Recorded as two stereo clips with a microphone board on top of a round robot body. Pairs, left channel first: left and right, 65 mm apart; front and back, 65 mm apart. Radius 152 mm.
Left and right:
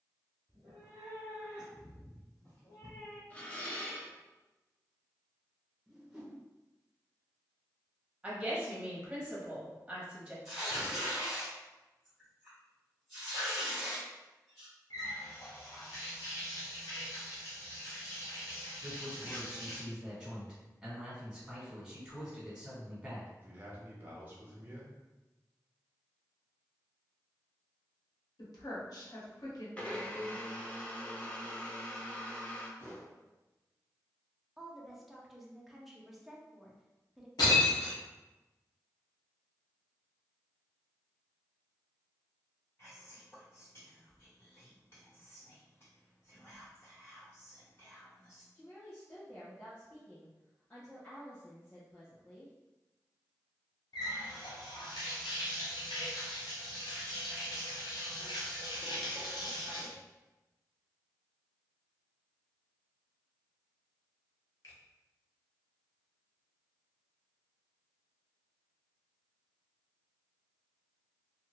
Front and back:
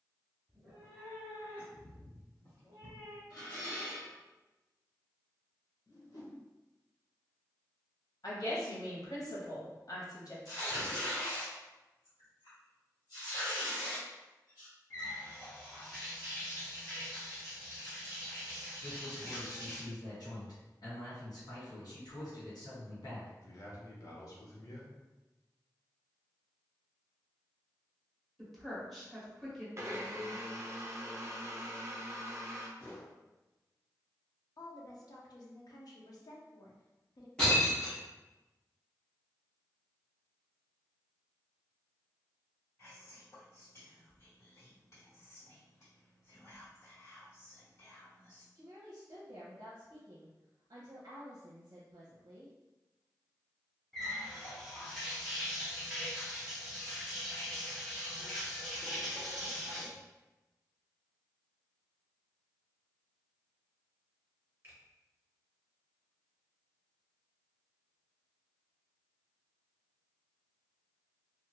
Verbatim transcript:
I guess you mean principle, I suggested. With which words she seized that joint, and laughing spitefully, she twisted it suddenly back. Have you had any battles with him yet? The perch have quickened. All the best doctors in the country were sent for, but it A secret stew it leaked and sneaked throughout the house and down the street. She merely stood there without speaking, until Allison said pleasantly,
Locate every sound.
0.5 s a cat meowing: 105° right, 0.8 m; by 3.2 s 50° left, 1.5 m
3.3 s dishes clattering: 20° left, 0.8 m
5.9 s a whoosh: 10° right, 1.2 m
8.2 s a woman speaking: 15° right, 1.3 m
10.4 s tearing paper: straight ahead, 1.6 m
14.9 s a running tap: 55° left, 0.7 m
18.8 s a man speaking: 5° right, 1.8 m
23.4 s a man speaking: 25° right, 0.8 m
28.4 s a woman speaking: 85° left, 1.2 m
29.8 s a blender: 155° left, 0.8 m
32.8 s a whoosh: 35° left, 1.9 m
34.6 s a woman speaking: 5° right, 0.8 m
37.4 s breaking glass: 80° left, 0.9 m
42.8 s whispering: 40° left, 1.8 m
48.5 s a woman speaking: 155° left, 0.6 m
53.9 s a running tap: 90° left, 0.5 m
64.6 s a finger snap: 125° left, 1.2 m